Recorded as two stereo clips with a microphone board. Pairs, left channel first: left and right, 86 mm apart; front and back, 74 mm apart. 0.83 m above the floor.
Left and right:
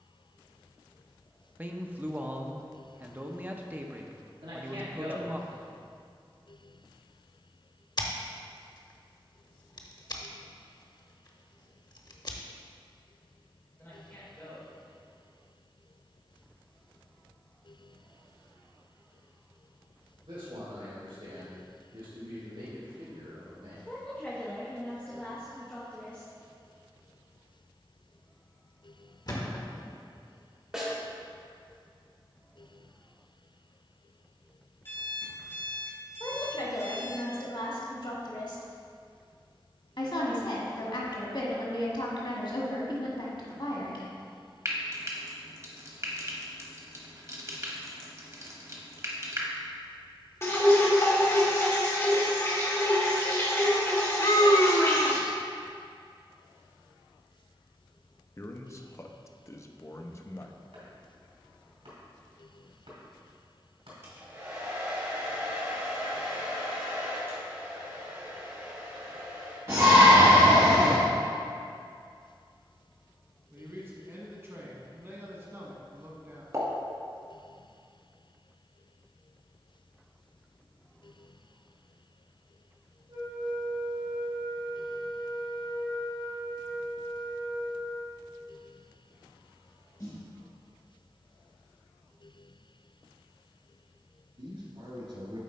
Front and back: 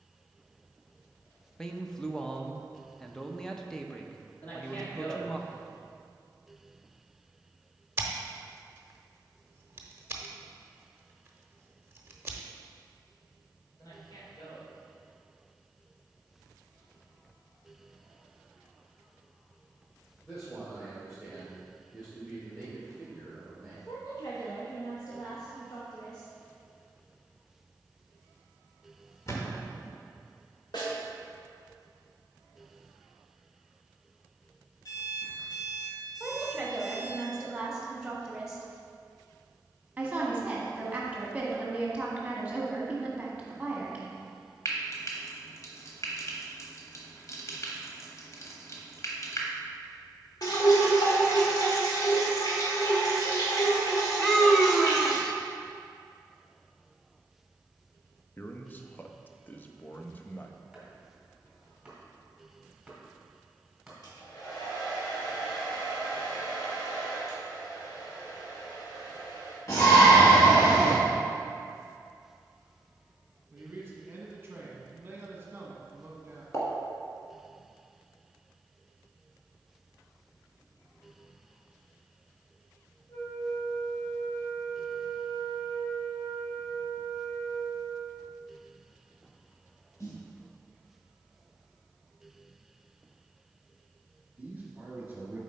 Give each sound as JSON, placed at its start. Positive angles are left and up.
{"t": 1.6, "sound": "a man speaking", "azimuth_deg": -65, "distance_m": 0.5}
{"t": 4.4, "sound": "a man speaking", "azimuth_deg": -65, "distance_m": 1.5}
{"t": 8.0, "sound": "scissors", "azimuth_deg": 125, "distance_m": 0.8}
{"t": 13.8, "sound": "a man speaking", "azimuth_deg": 25, "distance_m": 2.5}
{"t": 20.2, "sound": "a man speaking", "azimuth_deg": -85, "distance_m": 2.5}
{"t": 23.9, "sound": "a woman speaking", "azimuth_deg": 20, "distance_m": 0.9}
{"t": 29.3, "sound": "a thud", "azimuth_deg": 45, "distance_m": 1.1}
{"t": 30.7, "sound": "a snare drum", "azimuth_deg": -10, "distance_m": 1.9}
{"t": 34.9, "sound": "an alarm clock", "azimuth_deg": 30, "distance_m": 2.0}
{"t": 36.2, "sound": "a woman speaking", "azimuth_deg": 100, "distance_m": 1.6}
{"t": 40.0, "sound": "a woman speaking", "azimuth_deg": 110, "distance_m": 1.5}
{"t": 44.6, "sound": "frying", "azimuth_deg": -40, "distance_m": 1.1}
{"t": 50.4, "sound": "dripping", "azimuth_deg": 30, "distance_m": 1.5}
{"t": 54.2, "sound": "a scream", "azimuth_deg": 85, "distance_m": 0.6}
{"t": 58.4, "sound": "a man speaking", "azimuth_deg": 50, "distance_m": 0.5}
{"t": 60.7, "sound": "chopping", "azimuth_deg": -95, "distance_m": 2.5}
{"t": 64.0, "sound": "a hair dryer", "azimuth_deg": -30, "distance_m": 1.8}
{"t": 69.7, "sound": "a shout", "azimuth_deg": -40, "distance_m": 1.4}
{"t": 73.5, "sound": "a man speaking", "azimuth_deg": -140, "distance_m": 1.2}
{"t": 76.5, "sound": "a pop", "azimuth_deg": -45, "distance_m": 1.3}
{"t": 83.1, "sound": "a flute", "azimuth_deg": -55, "distance_m": 2.5}
{"t": 90.0, "sound": "a snare drum", "azimuth_deg": 40, "distance_m": 1.9}
{"t": 94.4, "sound": "a man speaking", "azimuth_deg": -110, "distance_m": 2.0}